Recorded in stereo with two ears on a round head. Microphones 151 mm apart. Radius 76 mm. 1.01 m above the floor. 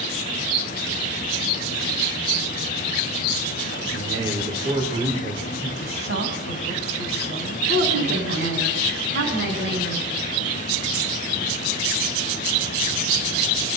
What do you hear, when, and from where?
3.9 s a man speaking: 20° right (ahead or behind), 2.5 m; by 5.7 s 30° right (ahead or behind), 3.5 m
5.8 s a woman speaking: 90° right, 6 m
7.7 s a woman speaking: 70° right (ahead or behind), 9.5 m